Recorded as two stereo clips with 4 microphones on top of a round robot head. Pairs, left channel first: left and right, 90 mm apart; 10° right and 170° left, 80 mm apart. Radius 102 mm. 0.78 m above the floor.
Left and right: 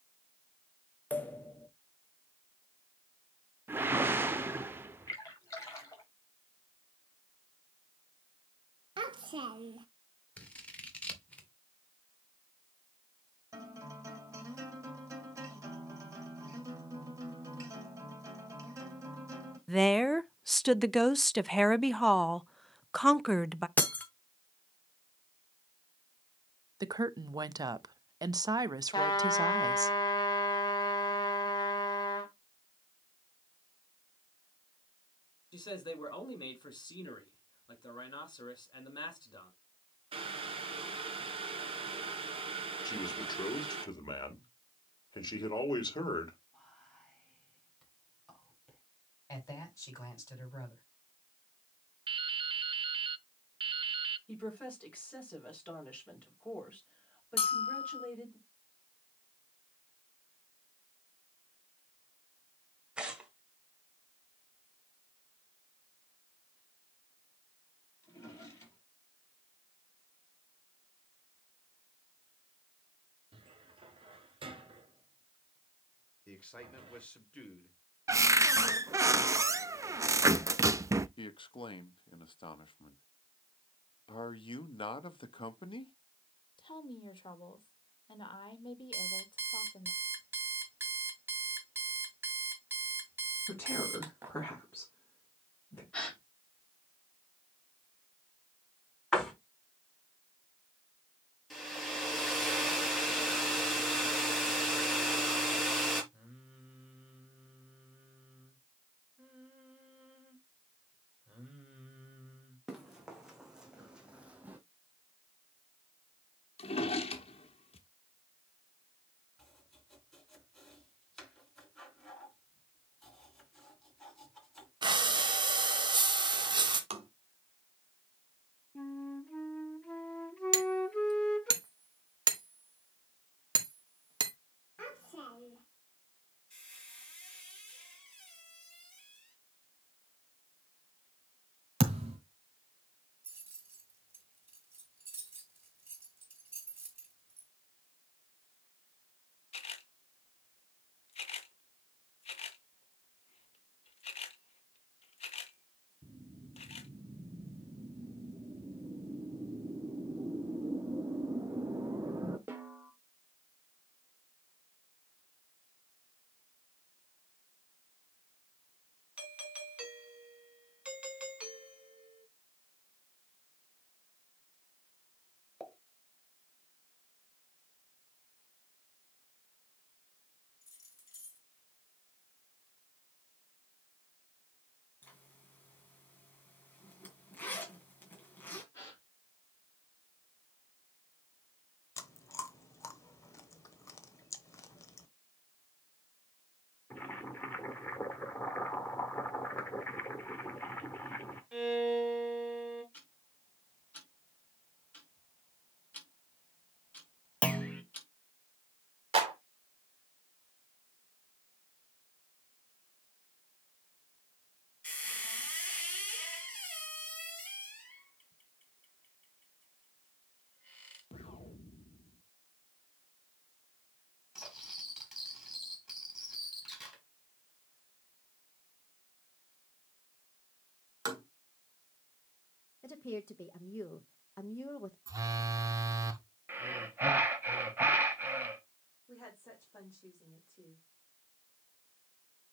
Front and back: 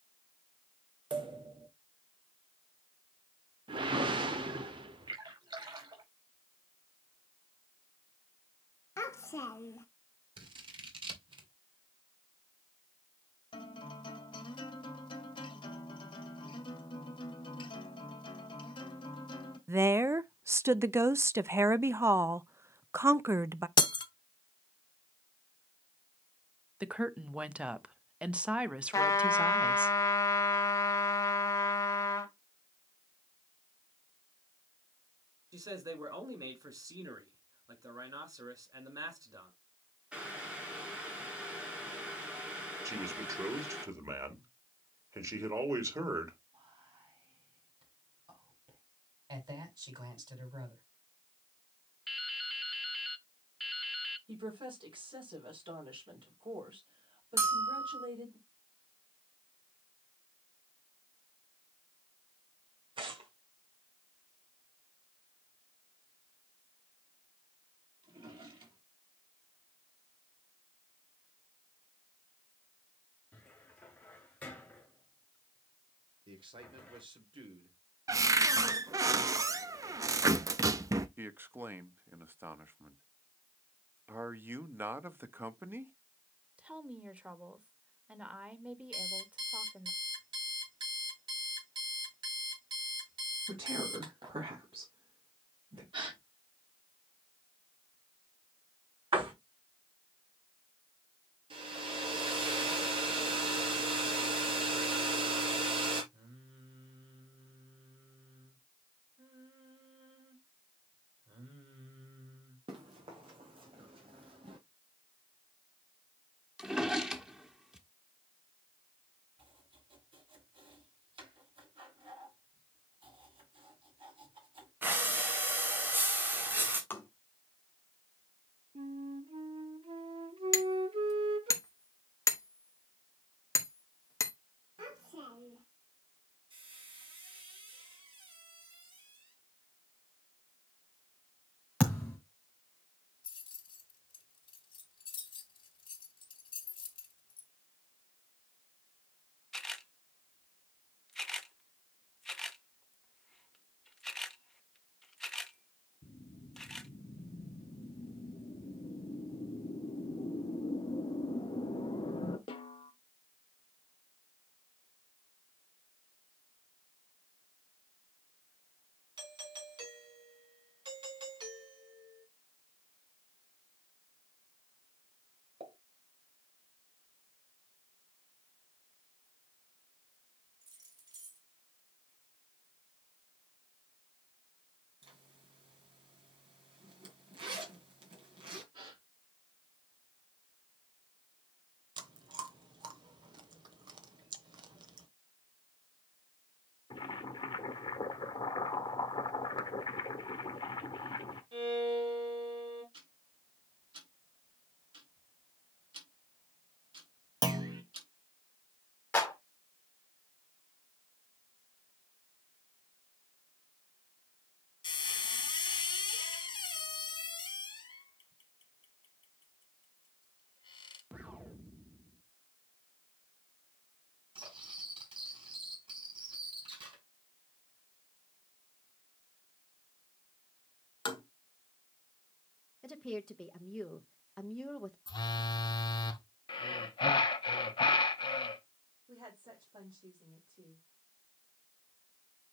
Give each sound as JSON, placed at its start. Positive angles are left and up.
{"t": 1.1, "sound": "a pop", "azimuth_deg": 160, "distance_m": 1.6}
{"t": 3.7, "sound": "a whoosh", "azimuth_deg": -155, "distance_m": 0.8}
{"t": 5.1, "sound": "a splash", "azimuth_deg": 145, "distance_m": 5.5}
{"t": 9.0, "sound": "a child speaking", "azimuth_deg": -65, "distance_m": 0.7}
{"t": 10.4, "sound": "scissors", "azimuth_deg": 165, "distance_m": 2.5}
{"t": 13.5, "sound": "a guitar", "azimuth_deg": -30, "distance_m": 2.5}
{"t": 19.7, "sound": "a woman speaking", "azimuth_deg": 175, "distance_m": 0.6}
{"t": 23.8, "sound": "breaking glass", "azimuth_deg": 15, "distance_m": 0.8}
{"t": 26.8, "sound": "a woman speaking", "azimuth_deg": -120, "distance_m": 0.8}
{"t": 28.9, "sound": "a trumpet", "azimuth_deg": 30, "distance_m": 1.0}
{"t": 35.5, "sound": "a man speaking", "azimuth_deg": 130, "distance_m": 4.0}
{"t": 40.1, "sound": "boiling", "azimuth_deg": -110, "distance_m": 2.0}
{"t": 42.9, "sound": "a man speaking", "azimuth_deg": 125, "distance_m": 2.5}
{"t": 46.5, "sound": "whispering", "azimuth_deg": 180, "distance_m": 5.5}
{"t": 49.3, "sound": "a man speaking", "azimuth_deg": 145, "distance_m": 5.5}
{"t": 52.1, "sound": "dripping", "azimuth_deg": -100, "distance_m": 0.6}
{"t": 54.3, "sound": "a woman speaking", "azimuth_deg": 165, "distance_m": 5.5}
{"t": 57.4, "sound": "a bell", "azimuth_deg": 110, "distance_m": 1.2}
{"t": 63.0, "sound": "tearing paper", "azimuth_deg": -170, "distance_m": 2.0}
{"t": 68.0, "sound": "a drawer", "azimuth_deg": 150, "distance_m": 4.5}
{"t": 73.3, "sound": "a cupboard door", "azimuth_deg": -85, "distance_m": 2.0}
{"t": 76.3, "sound": "a man speaking", "azimuth_deg": 165, "distance_m": 2.5}
{"t": 78.1, "sound": "a cupboard door", "azimuth_deg": -145, "distance_m": 0.6}
{"t": 81.2, "sound": "a man speaking", "azimuth_deg": 105, "distance_m": 1.1}
{"t": 86.6, "sound": "a woman speaking", "azimuth_deg": 100, "distance_m": 1.7}
{"t": 88.9, "sound": "an alarm clock", "azimuth_deg": -155, "distance_m": 3.0}
{"t": 93.5, "sound": "a woman speaking", "azimuth_deg": 155, "distance_m": 5.0}
{"t": 95.9, "sound": "a gasp", "azimuth_deg": 170, "distance_m": 5.5}
{"t": 99.1, "sound": "a door slam", "azimuth_deg": 170, "distance_m": 6.0}
{"t": 101.5, "sound": "a hair dryer", "azimuth_deg": 180, "distance_m": 4.0}
{"t": 106.1, "sound": "singing", "azimuth_deg": -170, "distance_m": 4.0}
{"t": 112.7, "sound": "running footsteps", "azimuth_deg": -175, "distance_m": 3.5}
{"t": 116.6, "sound": "a drawer", "azimuth_deg": 85, "distance_m": 1.2}
{"t": 119.4, "sound": "chopping", "azimuth_deg": 175, "distance_m": 6.0}
{"t": 124.8, "sound": "breathing", "azimuth_deg": -125, "distance_m": 2.0}
{"t": 126.9, "sound": "tapping", "azimuth_deg": -80, "distance_m": 1.4}
{"t": 128.8, "sound": "a flute", "azimuth_deg": 170, "distance_m": 0.6}
{"t": 130.5, "sound": "hammering", "azimuth_deg": -60, "distance_m": 1.4}
{"t": 134.8, "sound": "a child speaking", "azimuth_deg": 165, "distance_m": 3.5}
{"t": 136.5, "sound": "a squeak", "azimuth_deg": 170, "distance_m": 6.0}
{"t": 141.8, "sound": "a thud", "azimuth_deg": -90, "distance_m": 2.0}
{"t": 143.2, "sound": "keys jangling", "azimuth_deg": -20, "distance_m": 2.5}
{"t": 149.5, "sound": "a camera shutter", "azimuth_deg": 75, "distance_m": 0.9}
{"t": 156.0, "sound": "a whoosh", "azimuth_deg": -30, "distance_m": 1.0}
{"t": 162.5, "sound": "a snare drum", "azimuth_deg": -20, "distance_m": 0.8}
{"t": 169.2, "sound": "a doorbell", "azimuth_deg": -170, "distance_m": 4.0}
{"t": 175.6, "sound": "a pop", "azimuth_deg": 175, "distance_m": 1.4}
{"t": 180.6, "sound": "keys jangling", "azimuth_deg": 140, "distance_m": 5.5}
{"t": 185.0, "sound": "a zipper", "azimuth_deg": 160, "distance_m": 2.5}
{"t": 188.7, "sound": "a gasp", "azimuth_deg": 150, "distance_m": 5.5}
{"t": 192.0, "sound": "chewing", "azimuth_deg": 145, "distance_m": 0.9}
{"t": 196.9, "sound": "boiling", "azimuth_deg": 15, "distance_m": 1.4}
{"t": 201.5, "sound": "a violin", "azimuth_deg": -175, "distance_m": 3.5}
{"t": 202.9, "sound": "ticking", "azimuth_deg": 160, "distance_m": 5.0}
{"t": 207.4, "sound": "a clunk", "azimuth_deg": 165, "distance_m": 1.3}
{"t": 209.1, "sound": "a clap", "azimuth_deg": -85, "distance_m": 3.5}
{"t": 214.8, "sound": "a squeak", "azimuth_deg": 10, "distance_m": 1.9}
{"t": 221.1, "sound": "an explosion", "azimuth_deg": 95, "distance_m": 0.9}
{"t": 224.3, "sound": "cutlery clinking", "azimuth_deg": -175, "distance_m": 4.5}
{"t": 231.1, "sound": "tapping", "azimuth_deg": -40, "distance_m": 2.0}
{"t": 232.8, "sound": "a woman speaking", "azimuth_deg": 65, "distance_m": 1.1}
{"t": 235.1, "sound": "a phone buzzing", "azimuth_deg": -40, "distance_m": 0.9}
{"t": 236.5, "sound": "breathing", "azimuth_deg": -25, "distance_m": 1.1}
{"t": 239.1, "sound": "a woman speaking", "azimuth_deg": 155, "distance_m": 4.5}